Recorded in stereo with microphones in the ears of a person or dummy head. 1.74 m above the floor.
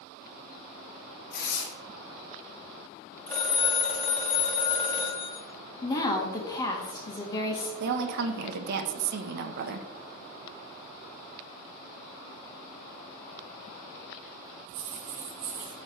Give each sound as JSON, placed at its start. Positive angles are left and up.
{"t": 1.3, "sound": "tearing paper", "side_deg": 50, "distance_m": 2.5}
{"t": 3.3, "sound": "a phone ringing", "side_deg": 10, "distance_m": 1.5}
{"t": 5.8, "sound": "a woman speaking", "side_deg": 25, "distance_m": 1.4}
{"t": 7.8, "sound": "a woman speaking", "side_deg": -55, "distance_m": 1.0}
{"t": 14.7, "sound": "writing", "side_deg": -35, "distance_m": 1.2}